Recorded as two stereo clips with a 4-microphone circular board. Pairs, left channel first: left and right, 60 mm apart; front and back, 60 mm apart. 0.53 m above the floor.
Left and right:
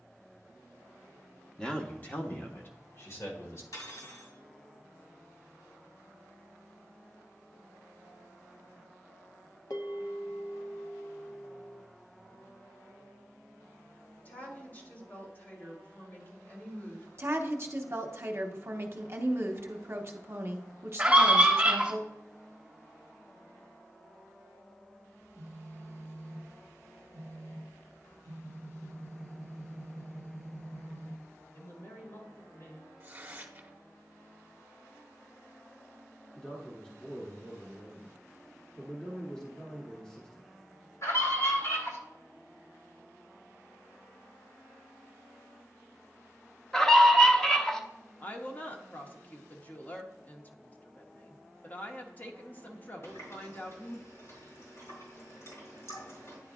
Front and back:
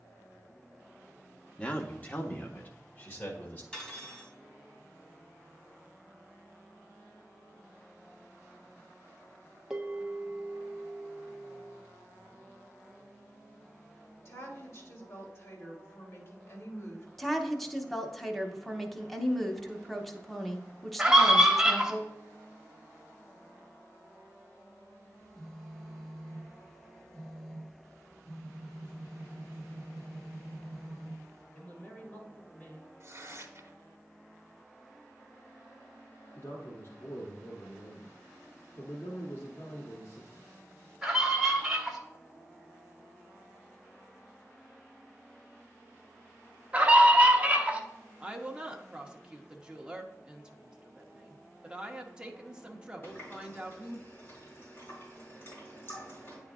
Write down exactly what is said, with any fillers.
Now you tell me of it, she said with a smile. Tad hitched his belt tighter before making any move. Tad hitched his belt tighter before making any move to approach the pony, which saw him to trample. In the merry month of May. The doctor was boiling over already, but Montgomery was evaluating symptoms. I will not prosecute the jeweler, answered Mister Redmayne, but I have taken some trouble to find out who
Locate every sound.
1.6 s a man speaking: 30° left, 0.7 m; by 3.6 s 55° left, 1.7 m
3.7 s cutlery clinking: 75° left, 2.5 m
9.7 s a bell: 100° left, 0.7 m
14.2 s a woman speaking: 35° left, 2.5 m
17.2 s a woman speaking: 85° right, 0.8 m
21.0 s a scream: 125° right, 1.1 m
25.2 s a phone buzzing: 80° left, 2.5 m
31.5 s a man speaking: 60° left, 2.5 m
33.0 s tearing paper: 145° right, 1.0 m
36.4 s a man speaking: 20° left, 1.3 m
41.0 s a scream: 95° left, 1.9 m
46.7 s a scream: 155° left, 0.8 m
48.2 s a woman speaking: 115° left, 0.9 m
53.0 s a running tap: 50° left, 3.5 m